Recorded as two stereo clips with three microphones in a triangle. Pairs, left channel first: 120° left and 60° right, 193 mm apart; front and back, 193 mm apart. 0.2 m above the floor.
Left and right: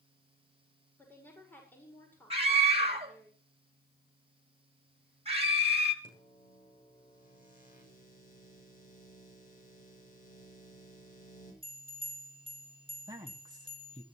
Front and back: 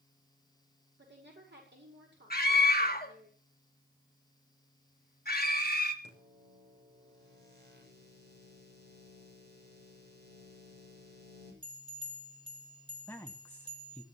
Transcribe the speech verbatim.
But they never had any more talk about it. Thanks.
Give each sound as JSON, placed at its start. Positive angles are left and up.
{"t": 1.0, "sound": "a woman speaking", "azimuth_deg": -160, "distance_m": 7.5}
{"t": 2.3, "sound": "a scream", "azimuth_deg": -10, "distance_m": 1.6}
{"t": 6.0, "sound": "a microwave", "azimuth_deg": 160, "distance_m": 7.5}
{"t": 11.6, "sound": "a bell", "azimuth_deg": -120, "distance_m": 3.0}
{"t": 13.1, "sound": "a man speaking", "azimuth_deg": -60, "distance_m": 1.3}